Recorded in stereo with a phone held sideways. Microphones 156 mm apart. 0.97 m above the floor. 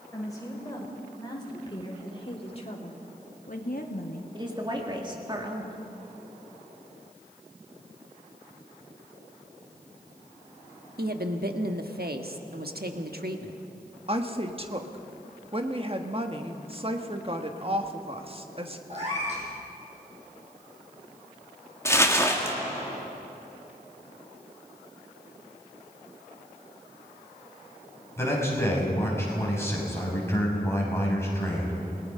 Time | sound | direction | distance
0.1 | a woman speaking | 20° left (ahead or behind) | 5.5 m
4.3 | a woman speaking | 30° right (ahead or behind) | 2 m
11.0 | a woman speaking | 75° right (ahead or behind) | 1.5 m
14.1 | a woman speaking | 35° right (ahead or behind) | 1.6 m
18.9 | a cat meowing | 40° right (ahead or behind) | 5.5 m
21.9 | crumpling | 15° left (ahead or behind) | 1.9 m
28.2 | a man speaking | 15° left (ahead or behind) | 6 m